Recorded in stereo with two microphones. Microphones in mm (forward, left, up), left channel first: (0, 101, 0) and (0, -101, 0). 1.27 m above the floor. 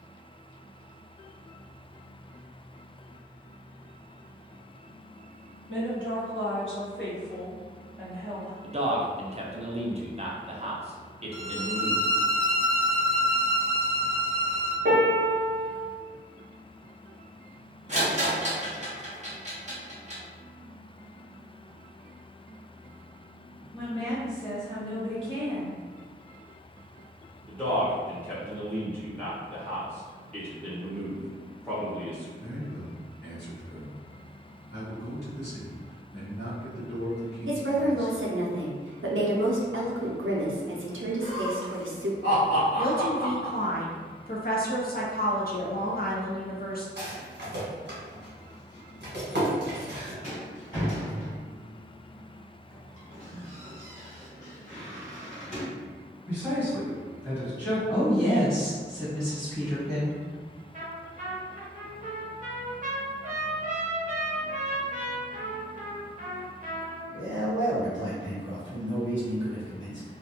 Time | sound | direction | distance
5.7 | a woman speaking | 65° left (ahead or behind) | 1.1 m
8.6 | a man speaking | 30° right (ahead or behind) | 0.5 m
11.3 | a violin | 10° right (ahead or behind) | 0.8 m
14.8 | a piano | 60° right (ahead or behind) | 0.6 m
17.9 | a rattle | 35° right (ahead or behind) | 0.8 m
23.7 | a woman speaking | 20° left (ahead or behind) | 1.1 m
27.5 | a man speaking | 10° left (ahead or behind) | 0.8 m
32.4 | a man speaking | 55° left (ahead or behind) | 0.8 m
37.5 | a woman speaking | 80° right | 0.6 m
41.2 | laughter | 60° left (ahead or behind) | 1.3 m
42.8 | a woman speaking | 50° left (ahead or behind) | 0.6 m
47.0 | a rattle | 60° right (ahead or behind) | 1.0 m
50.2 | a rattle | 35° left (ahead or behind) | 1.4 m
56.3 | a man speaking | 10° left (ahead or behind) | 1.2 m
57.9 | a woman speaking | 15° left (ahead or behind) | 1.2 m
60.7 | a trumpet | 40° right (ahead or behind) | 0.7 m
67.1 | a man speaking | 70° left (ahead or behind) | 1.3 m